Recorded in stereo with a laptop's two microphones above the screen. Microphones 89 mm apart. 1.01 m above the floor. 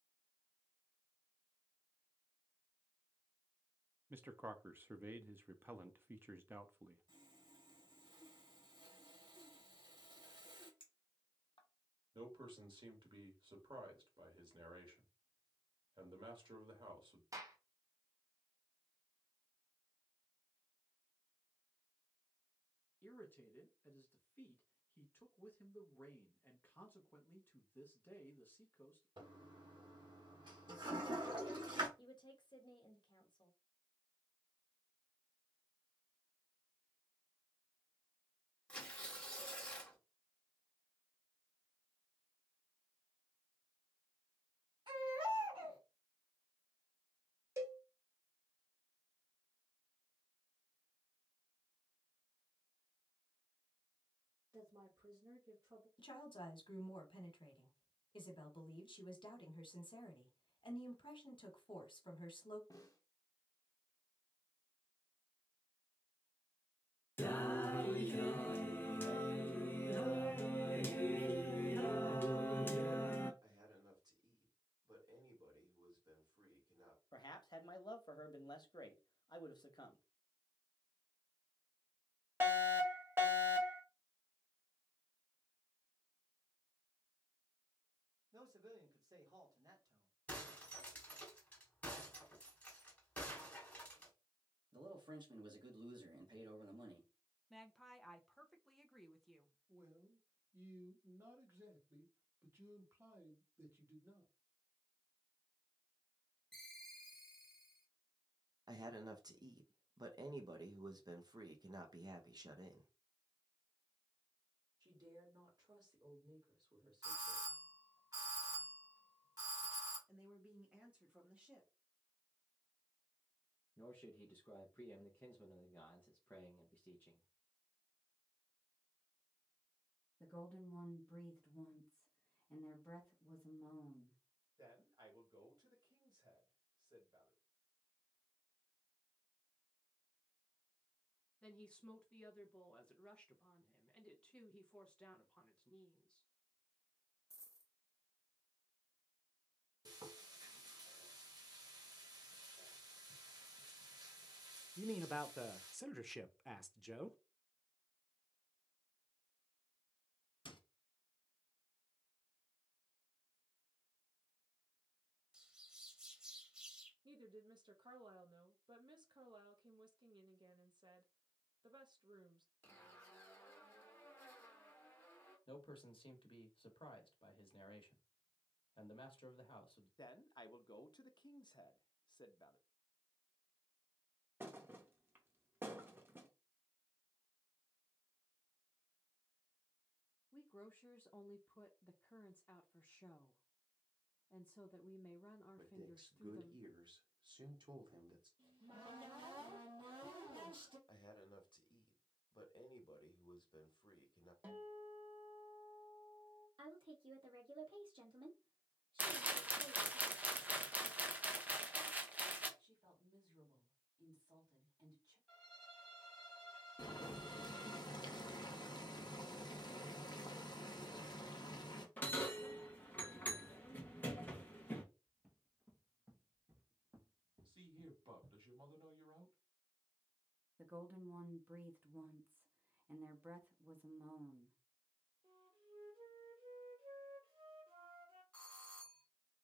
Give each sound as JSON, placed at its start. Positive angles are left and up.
{"t": 4.1, "sound": "a man speaking", "side_deg": -25, "distance_m": 0.5}
{"t": 7.1, "sound": "sawing", "side_deg": -60, "distance_m": 1.8}
{"t": 10.8, "sound": "a clink", "side_deg": 75, "distance_m": 0.7}
{"t": 12.1, "sound": "a man speaking", "side_deg": -70, "distance_m": 1.4}
{"t": 17.3, "sound": "a gunshot", "side_deg": -40, "distance_m": 0.6}
{"t": 23.0, "sound": "a man speaking", "side_deg": 25, "distance_m": 0.8}
{"t": 29.2, "sound": "a toilet flushing", "side_deg": -60, "distance_m": 1.5}
{"t": 32.0, "sound": "a woman speaking", "side_deg": 60, "distance_m": 0.9}
{"t": 38.7, "sound": "tearing paper", "side_deg": 15, "distance_m": 1.2}
{"t": 44.9, "sound": "a baby crying", "side_deg": -65, "distance_m": 1.9}
{"t": 47.6, "sound": "a cowbell", "side_deg": -30, "distance_m": 0.7}
{"t": 54.5, "sound": "a woman speaking", "side_deg": -40, "distance_m": 1.7}
{"t": 56.0, "sound": "a woman speaking", "side_deg": 70, "distance_m": 1.1}
{"t": 62.7, "sound": "a snare drum", "side_deg": 40, "distance_m": 0.7}
{"t": 67.2, "sound": "singing", "side_deg": 25, "distance_m": 0.5}
{"t": 73.4, "sound": "a man speaking", "side_deg": -50, "distance_m": 1.8}
{"t": 77.1, "sound": "a man speaking", "side_deg": 55, "distance_m": 0.9}
{"t": 82.4, "sound": "a fire alarm", "side_deg": -25, "distance_m": 1.5}
{"t": 88.3, "sound": "a man speaking", "side_deg": -45, "distance_m": 1.4}
{"t": 90.3, "sound": "breaking glass", "side_deg": 15, "distance_m": 1.6}
{"t": 94.7, "sound": "a man speaking", "side_deg": -60, "distance_m": 1.3}
{"t": 97.5, "sound": "a woman speaking", "side_deg": 0, "distance_m": 0.6}
{"t": 99.7, "sound": "a man speaking", "side_deg": -30, "distance_m": 1.1}
{"t": 106.5, "sound": "a ringtone", "side_deg": 5, "distance_m": 1.2}
{"t": 108.7, "sound": "a man speaking", "side_deg": -50, "distance_m": 0.7}
{"t": 114.8, "sound": "a woman speaking", "side_deg": -55, "distance_m": 1.7}
{"t": 117.0, "sound": "a doorbell", "side_deg": -40, "distance_m": 2.0}
{"t": 120.1, "sound": "a woman speaking", "side_deg": -15, "distance_m": 1.4}
{"t": 123.8, "sound": "a man speaking", "side_deg": 20, "distance_m": 0.7}
{"t": 130.2, "sound": "a woman speaking", "side_deg": 20, "distance_m": 1.0}
{"t": 134.6, "sound": "a man speaking", "side_deg": -55, "distance_m": 2.0}
{"t": 141.4, "sound": "a woman speaking", "side_deg": 15, "distance_m": 0.6}
{"t": 147.3, "sound": "a dropped coin", "side_deg": 35, "distance_m": 0.6}
{"t": 149.8, "sound": "frying", "side_deg": -45, "distance_m": 0.8}
{"t": 154.8, "sound": "a man speaking", "side_deg": 0, "distance_m": 0.6}
{"t": 160.4, "sound": "a squeak", "side_deg": 75, "distance_m": 0.5}
{"t": 165.3, "sound": "a bird", "side_deg": -10, "distance_m": 0.8}
{"t": 167.1, "sound": "a woman speaking", "side_deg": -60, "distance_m": 0.6}
{"t": 172.6, "sound": "a zipper", "side_deg": 25, "distance_m": 1.3}
{"t": 175.5, "sound": "a man speaking", "side_deg": 85, "distance_m": 0.9}
{"t": 180.0, "sound": "a man speaking", "side_deg": 60, "distance_m": 0.6}
{"t": 184.4, "sound": "a thud", "side_deg": -25, "distance_m": 0.6}
{"t": 190.3, "sound": "a woman speaking", "side_deg": 25, "distance_m": 0.5}
{"t": 195.6, "sound": "a man speaking", "side_deg": -60, "distance_m": 0.9}
{"t": 198.4, "sound": "a cupboard door", "side_deg": -70, "distance_m": 1.7}
{"t": 200.9, "sound": "a man speaking", "side_deg": 60, "distance_m": 1.0}
{"t": 204.4, "sound": "a guitar", "side_deg": -20, "distance_m": 0.9}
{"t": 206.6, "sound": "a woman speaking", "side_deg": -70, "distance_m": 1.4}
{"t": 209.0, "sound": "a rattle", "side_deg": -20, "distance_m": 0.5}
{"t": 212.6, "sound": "a woman speaking", "side_deg": -50, "distance_m": 1.9}
{"t": 215.3, "sound": "a violin", "side_deg": 5, "distance_m": 1.5}
{"t": 216.8, "sound": "boiling", "side_deg": 55, "distance_m": 0.7}
{"t": 222.0, "sound": "a bell", "side_deg": 20, "distance_m": 0.9}
{"t": 225.1, "sound": "footsteps", "side_deg": 0, "distance_m": 1.3}
{"t": 227.4, "sound": "a woman speaking", "side_deg": -75, "distance_m": 1.7}
{"t": 230.6, "sound": "a woman speaking", "side_deg": -20, "distance_m": 0.7}
{"t": 235.2, "sound": "a flute", "side_deg": -75, "distance_m": 1.5}
{"t": 238.3, "sound": "a doorbell", "side_deg": 15, "distance_m": 1.4}